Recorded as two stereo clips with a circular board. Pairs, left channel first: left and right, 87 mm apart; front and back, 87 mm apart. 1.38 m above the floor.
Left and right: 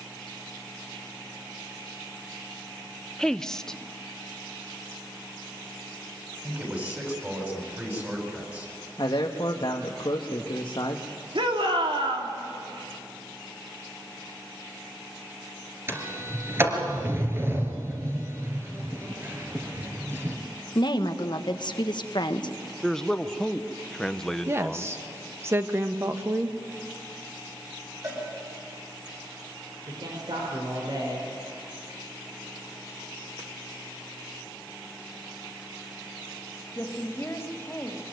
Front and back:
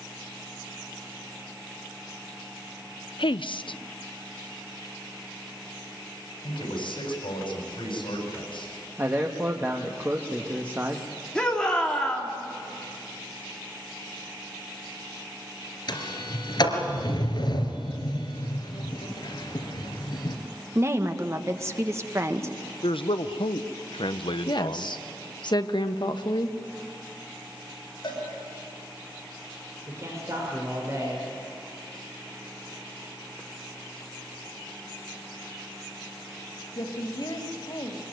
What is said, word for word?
Haste. I think it was six balls and three sword cuts. I therefore bound it closely to his side. Nay, my beloved, sweetest friend. There's little hope, translated Yes, Bob. Said Graham thoughtfully. We can't stop him all day. Yes, he hears pain.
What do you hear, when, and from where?
3.2 s a woman speaking: 5° left, 0.6 m
6.4 s a man speaking: 25° right, 8 m
9.0 s a man speaking: 120° left, 1.5 m
11.3 s a shout: 80° right, 3 m
15.9 s a sliding door: 30° right, 3.5 m
20.8 s a woman speaking: 125° left, 1.5 m
22.8 s a man speaking: 5° left, 1.0 m
24.5 s a woman speaking: 30° right, 1.4 m
28.0 s a cowbell: 35° right, 9 m
29.9 s a man speaking: 125° right, 5 m
36.8 s a woman speaking: 25° left, 2.5 m